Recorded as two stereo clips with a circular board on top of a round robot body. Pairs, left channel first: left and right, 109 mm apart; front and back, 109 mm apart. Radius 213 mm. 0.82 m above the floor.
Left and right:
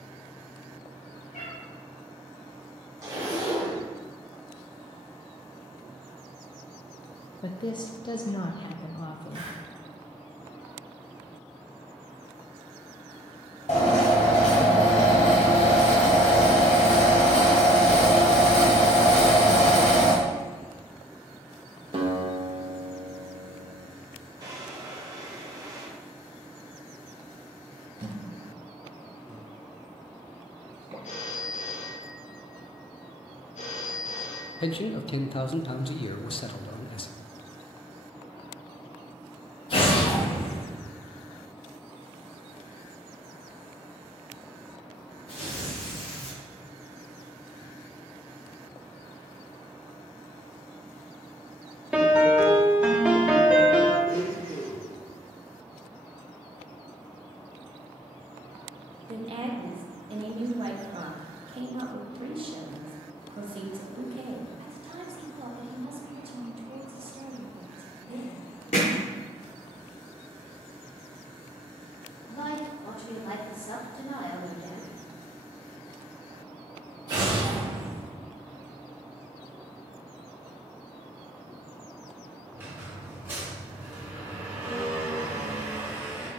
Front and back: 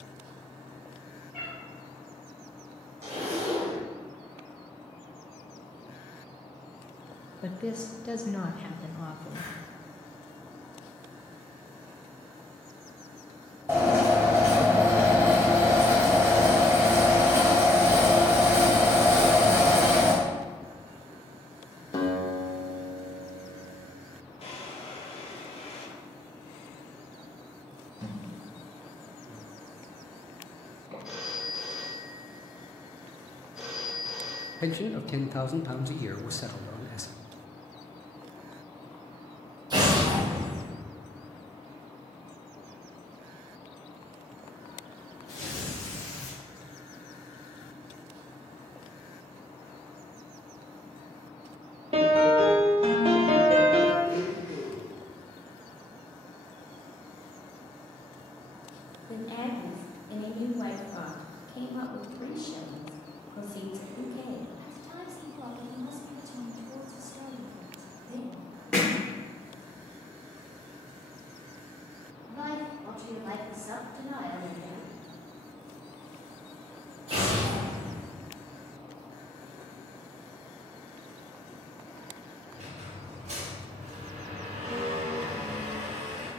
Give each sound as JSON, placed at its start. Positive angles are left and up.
{"t": 1.3, "sound": "a cat meowing", "azimuth_deg": 95, "distance_m": 2.5}
{"t": 3.0, "sound": "a zipper", "azimuth_deg": -150, "distance_m": 1.7}
{"t": 7.4, "sound": "a woman speaking", "azimuth_deg": 80, "distance_m": 0.6}
{"t": 9.3, "sound": "a hiss", "azimuth_deg": -45, "distance_m": 0.6}
{"t": 13.7, "sound": "a drill", "azimuth_deg": 110, "distance_m": 0.8}
{"t": 21.9, "sound": "a guitar", "azimuth_deg": -55, "distance_m": 1.2}
{"t": 24.4, "sound": "a drawer", "azimuth_deg": -30, "distance_m": 0.9}
{"t": 28.0, "sound": "a thud", "azimuth_deg": -120, "distance_m": 2.0}
{"t": 31.0, "sound": "a phone ringing", "azimuth_deg": 95, "distance_m": 0.6}
{"t": 34.6, "sound": "a man speaking", "azimuth_deg": 60, "distance_m": 0.6}
{"t": 39.7, "sound": "an explosion", "azimuth_deg": 130, "distance_m": 0.7}
{"t": 45.2, "sound": "tearing paper", "azimuth_deg": 55, "distance_m": 0.7}
{"t": 51.9, "sound": "a piano", "azimuth_deg": -170, "distance_m": 1.4}
{"t": 54.0, "sound": "a blender", "azimuth_deg": 105, "distance_m": 3.0}
{"t": 59.1, "sound": "a woman speaking", "azimuth_deg": -50, "distance_m": 1.2}
{"t": 64.6, "sound": "a woman speaking", "azimuth_deg": -120, "distance_m": 1.3}
{"t": 68.7, "sound": "hammering", "azimuth_deg": 80, "distance_m": 0.6}
{"t": 72.3, "sound": "a woman speaking", "azimuth_deg": 120, "distance_m": 1.8}
{"t": 77.1, "sound": "an explosion", "azimuth_deg": -140, "distance_m": 1.4}
{"t": 82.5, "sound": "a squeak", "azimuth_deg": -160, "distance_m": 1.4}